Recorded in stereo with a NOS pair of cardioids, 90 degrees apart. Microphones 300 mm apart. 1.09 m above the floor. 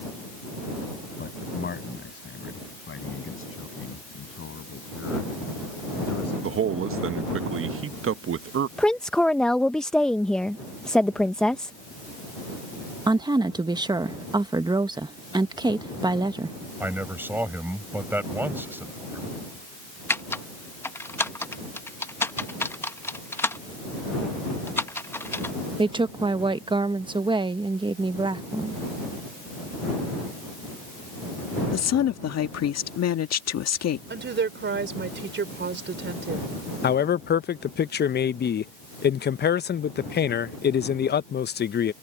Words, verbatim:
But Martin, my favorite, fighting against choking, intolerable terror. The hole is then quickly heaped up with earth. Prince Coronel will be staying here, said the princess. Aunt Hannah, to be sure, offered Rosa, and Kate by letter. I never saw him but that once, said They took my white garments away and gave me black ones. The son of the high priest managed to escape. Unto their cries my teacher paused attentive. However perfect the picture may be, in comparison with the painter, it is in the utmost degree.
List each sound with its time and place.
1.2 s a man speaking: 35° left; by 6.3 s 55° left
6.4 s a man speaking: 45° right
8.8 s a woman speaking: straight ahead
13.1 s a woman speaking: 15° right
16.8 s a man speaking: 5° right
20.1 s typing on a keyboard: 10° left
25.8 s a woman speaking: 15° right
31.7 s a woman speaking: 55° left
34.1 s a woman speaking: 40° right
36.8 s a man speaking: 35° left